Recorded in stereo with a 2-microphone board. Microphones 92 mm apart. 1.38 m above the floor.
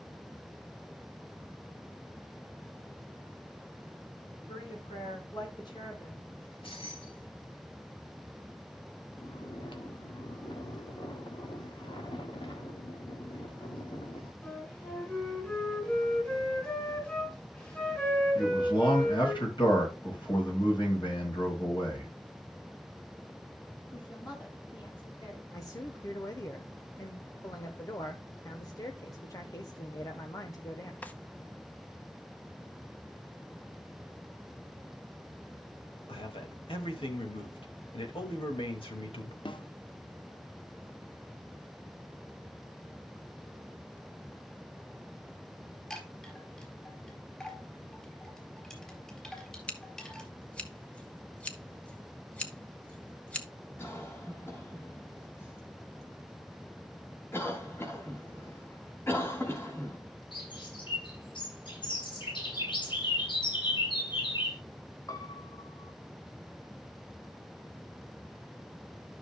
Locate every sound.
4.5 s a woman speaking: 75° left (ahead or behind), 5 m; by 6.3 s 50° left (ahead or behind), 5 m
6.4 s keys jangling: 75° left (ahead or behind), 5.5 m
9.1 s snoring: 65° left (ahead or behind), 1.6 m
14.4 s a flute: 15° left (ahead or behind), 4.5 m
18.4 s a man speaking: 60° left (ahead or behind), 6.5 m
23.9 s a woman speaking: 55° left (ahead or behind), 5.5 m
25.5 s a man speaking: 40° left (ahead or behind), 0.9 m
31.0 s a drawer: 15° left (ahead or behind), 0.8 m
36.1 s a man speaking: 75° left (ahead or behind), 2 m
39.5 s a snare drum: 65° left (ahead or behind), 0.7 m
45.9 s a chime: 10° left (ahead or behind), 3.5 m
49.7 s scissors: 15° left (ahead or behind), 1.1 m
53.8 s a cough: 25° left (ahead or behind), 3.5 m
60.3 s a bird: 60° left (ahead or behind), 7.5 m
65.1 s a piano: 35° left (ahead or behind), 1.0 m